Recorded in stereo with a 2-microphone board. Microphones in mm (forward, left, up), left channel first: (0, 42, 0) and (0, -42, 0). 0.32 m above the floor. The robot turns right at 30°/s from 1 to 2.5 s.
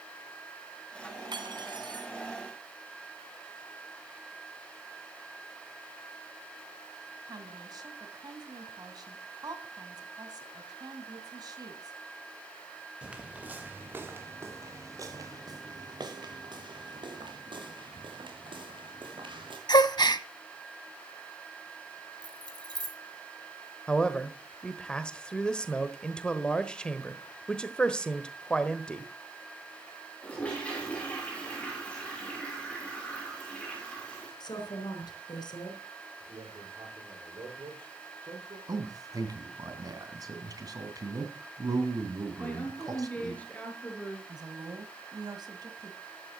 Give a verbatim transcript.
Combination for cleansing and polishing all kinds of russet or tan boots and shoes. However, we passed through the smoke into a large chamber, which at first seemed quite empty. So for what, good sir? Oh, thank you, my man, said Mister Saltino, rolling over in costly. Afterward, as a lord, we are subjected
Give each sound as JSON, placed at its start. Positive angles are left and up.
{"t": 1.3, "sound": "cutlery clinking", "side_deg": -70, "distance_m": 1.9}
{"t": 7.3, "sound": "a woman speaking", "side_deg": -55, "distance_m": 3.0}
{"t": 13.0, "sound": "footsteps", "side_deg": -15, "distance_m": 3.0}
{"t": 19.7, "sound": "a gasp", "side_deg": 60, "distance_m": 0.8}
{"t": 22.2, "sound": "keys jangling", "side_deg": -65, "distance_m": 1.9}
{"t": 23.9, "sound": "a man speaking", "side_deg": 10, "distance_m": 1.2}
{"t": 30.2, "sound": "a toilet flushing", "side_deg": 15, "distance_m": 7.0}
{"t": 34.4, "sound": "a woman speaking", "side_deg": 60, "distance_m": 4.0}
{"t": 36.2, "sound": "a man speaking", "side_deg": -70, "distance_m": 8.0}
{"t": 38.7, "sound": "a man speaking", "side_deg": -50, "distance_m": 2.5}
{"t": 42.4, "sound": "a woman speaking", "side_deg": 20, "distance_m": 5.0}
{"t": 44.3, "sound": "a woman speaking", "side_deg": -55, "distance_m": 1.9}